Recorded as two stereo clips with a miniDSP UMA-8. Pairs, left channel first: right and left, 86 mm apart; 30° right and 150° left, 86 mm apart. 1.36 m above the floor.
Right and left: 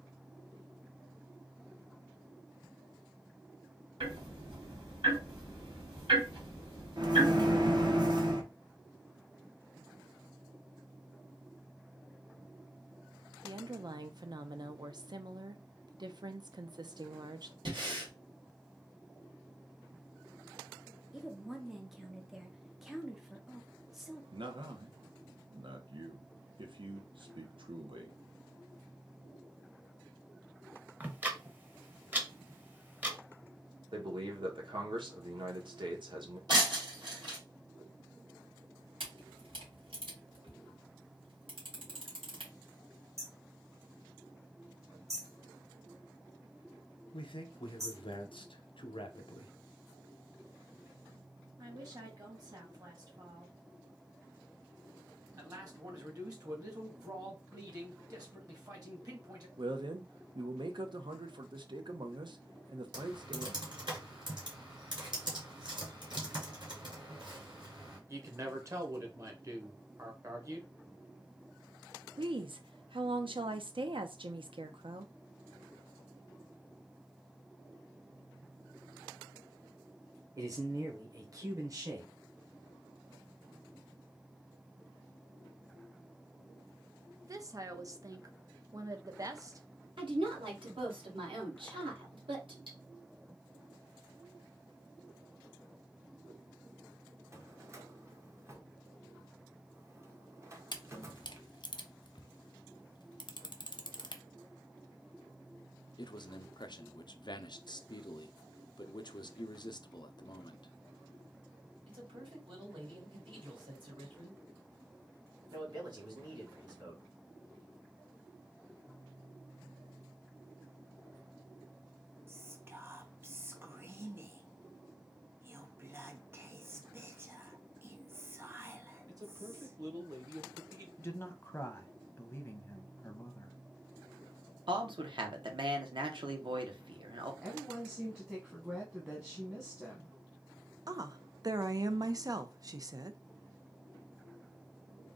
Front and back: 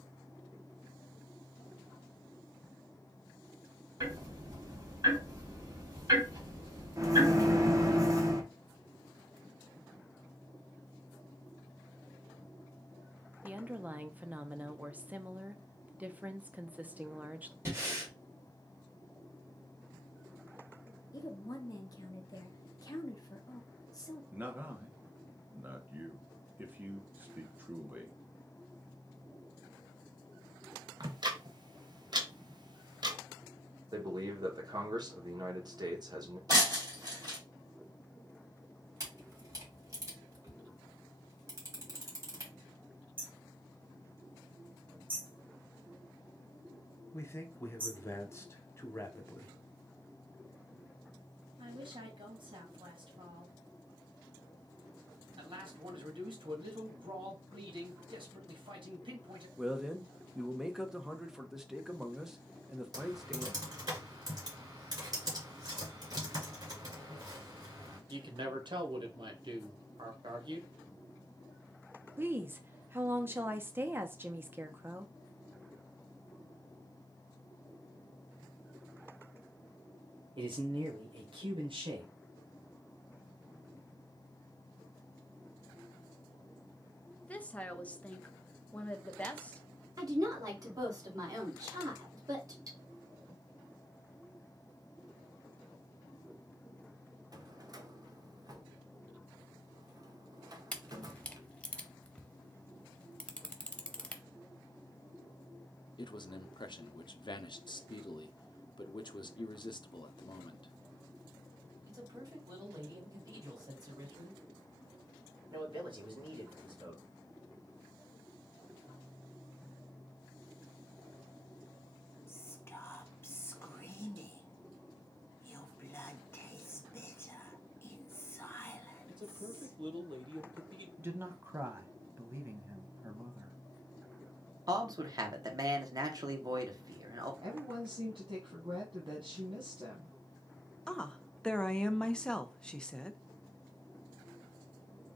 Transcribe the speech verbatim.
The underlying phenomena were similar, difference consisting largely. Even one man counted there, counted for all, so... Not I, not you, if you speak truly. They believe that the Congress of the United States has... We think we have advanced too rapidly. I wish I'd gone south last fall. That last one is reduced to a little, raw, bleeding, desperately fighting, pinpointed... Well then, we will make up the hundred for the stake among us, and the fight's going. You can never tell what it might do, Ark argued. Please, how long shall I stay? Asked Jimmy Scarecrow. It is nearly a cube in shape. This, I always think, one of the best. I do not like to boast of my own child, but... It was an impression which vanished speedily, but which was irresistible at the moment. It's a perfect little lady in the cathedral, said Sir Richard. No ability was needed for this vote. Stop screaming. Your blood tastes bitter in silence. It's a perfect little lady in the cathedral. Did not cry, believing him her mother. Hobbes would have it that man is naturally void of fear, and all... Everyone seemed to take for granted that she missed him. Ah, there I am myself, she said.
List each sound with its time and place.
4.0 s ticking: 100° left, 3 m
7.0 s a microwave: 105° left, 0.8 m
13.4 s a woman speaking: 80° left, 0.5 m
17.6 s breathing: 90° left, 1.7 m
21.1 s a woman speaking: 5° left, 0.8 m
24.3 s a man speaking: 80° left, 0.7 m
31.0 s ticking: 155° left, 0.8 m
33.9 s a man speaking: 110° left, 1.2 m
36.5 s breaking glass: 115° left, 2.5 m
39.0 s a camera shutter: 100° left, 2.5 m
43.2 s hammering: 140° left, 2.5 m
47.1 s a man speaking: 90° right, 0.8 m
51.6 s a woman speaking: 135° left, 1.9 m
55.4 s a man speaking: 135° left, 1.7 m
59.6 s a man speaking: 65° left, 0.7 m
62.9 s typing on a keyboard: 110° left, 2.5 m
68.1 s a man speaking: 140° left, 1.0 m
72.2 s a woman speaking: 85° left, 0.7 m
80.4 s a man speaking: 140° left, 0.9 m
87.2 s a woman speaking: 45° left, 0.7 m
90.0 s a woman speaking: 100° left, 1.7 m
92.7 s cutlery clinking: 105° left, 1.6 m
97.3 s a drawer: 135° left, 0.7 m
100.7 s a camera shutter: 105° right, 0.6 m
106.0 s a man speaking: 60° right, 0.5 m
111.9 s a man speaking: 105° left, 2.5 m
115.5 s a man speaking: 130° left, 2.5 m
122.3 s whispering: 30° left, 0.8 m
129.1 s a man speaking: 135° left, 1.3 m
131.0 s a man speaking: 150° right, 0.6 m
134.7 s a man speaking: 110° left, 0.9 m
137.4 s a woman speaking: 160° left, 0.9 m
140.9 s a woman speaking: 50° left, 0.6 m